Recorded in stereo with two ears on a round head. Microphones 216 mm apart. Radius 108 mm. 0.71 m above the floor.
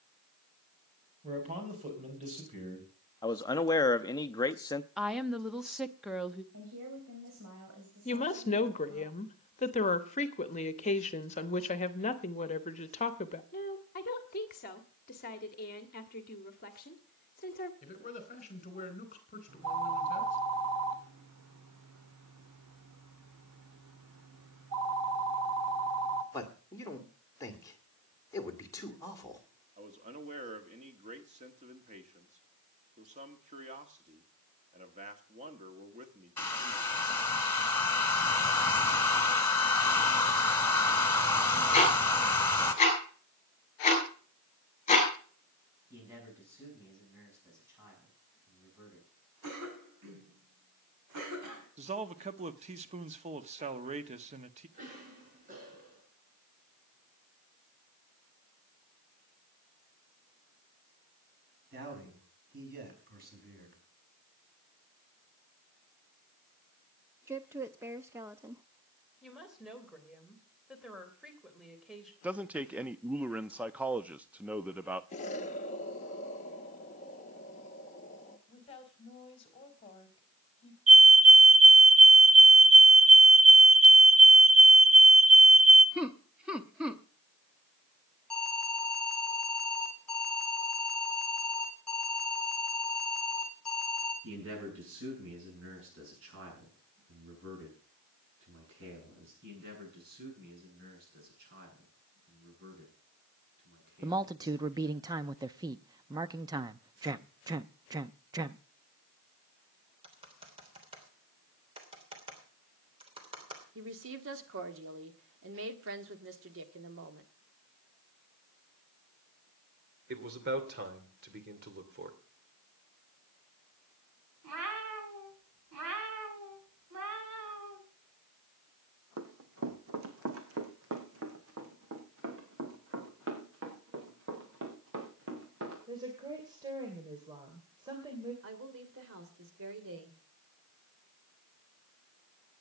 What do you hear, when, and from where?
1.2 s a man speaking: 30° right (ahead or behind), 4 m
3.2 s a man speaking: 15° left (ahead or behind), 0.6 m
5.0 s a woman speaking: centre (ahead or behind), 0.8 m
6.5 s a woman speaking: 70° right (ahead or behind), 4 m
8.1 s a woman speaking: 30° left (ahead or behind), 1.1 m
13.5 s a woman speaking: 40° left (ahead or behind), 1.5 m
17.8 s a man speaking: 30° left (ahead or behind), 4 m
19.5 s a phone ringing: 75° right (ahead or behind), 1.7 m
26.3 s a man speaking: 15° left (ahead or behind), 2.5 m
29.8 s a man speaking: 30° right (ahead or behind), 1.8 m
36.4 s a hair dryer: 10° left (ahead or behind), 1.7 m
41.7 s ticking: 25° left (ahead or behind), 7 m
45.9 s a man speaking: 10° right (ahead or behind), 7 m
49.4 s a cough: 80° right, 6.5 m
51.8 s a man speaking: 30° right (ahead or behind), 1.0 m
54.8 s a cough: 35° right (ahead or behind), 9.5 m
61.7 s a man speaking: 40° right (ahead or behind), 5.5 m
67.3 s a woman speaking: 10° right (ahead or behind), 0.6 m
69.2 s a woman speaking: centre (ahead or behind), 3 m
72.2 s a man speaking: 5° right (ahead or behind), 0.5 m
75.1 s an explosion: 30° left (ahead or behind), 1.0 m
78.5 s a woman speaking: 25° left (ahead or behind), 3.5 m
80.9 s a fire alarm: 30° right (ahead or behind), 1.6 m
86.0 s laughter: 5° right (ahead or behind), 0.9 m
88.3 s an alarm: 5° left (ahead or behind), 3.5 m
94.2 s a man speaking: 60° right (ahead or behind), 7.5 m
99.4 s a man speaking: 40° right (ahead or behind), 8 m
104.0 s a man speaking: 15° right (ahead or behind), 0.6 m
110.0 s typing on a keyboard: 25° right (ahead or behind), 3 m
113.8 s a woman speaking: 55° right (ahead or behind), 1.6 m
120.1 s a man speaking: 45° right (ahead or behind), 2.5 m
124.4 s a cat meowing: 80° right, 3.5 m
129.2 s running footsteps: 60° right (ahead or behind), 1.8 m; by 135.8 s 55° right (ahead or behind), 5.5 m
135.9 s a woman speaking: 20° right (ahead or behind), 2.5 m
138.4 s a woman speaking: 60° right (ahead or behind), 3 m